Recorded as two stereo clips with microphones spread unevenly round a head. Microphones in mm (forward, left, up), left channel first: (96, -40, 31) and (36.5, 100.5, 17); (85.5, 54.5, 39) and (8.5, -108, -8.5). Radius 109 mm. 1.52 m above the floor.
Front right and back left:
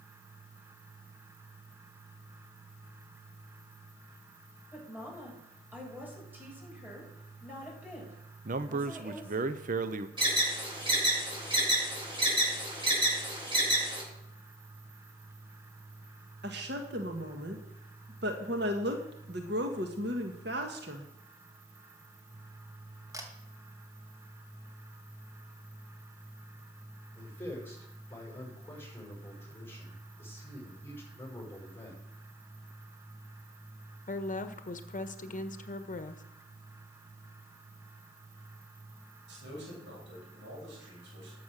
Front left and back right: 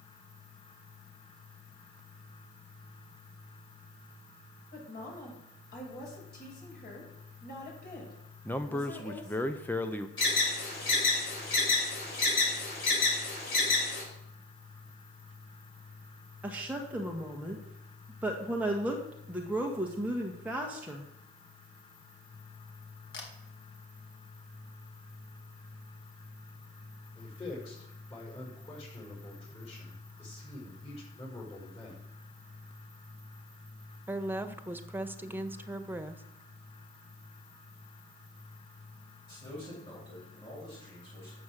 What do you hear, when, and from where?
4.7 s a woman speaking: 35° left, 7.5 m
8.4 s a man speaking: 150° left, 0.6 m
10.2 s an alarm: 50° left, 7.5 m
16.4 s a woman speaking: 160° left, 1.5 m
23.1 s a camera shutter: 45° left, 2 m
27.1 s a man speaking: 10° left, 5.5 m
34.1 s a woman speaking: 35° right, 1.3 m
39.3 s a man speaking: 135° left, 7 m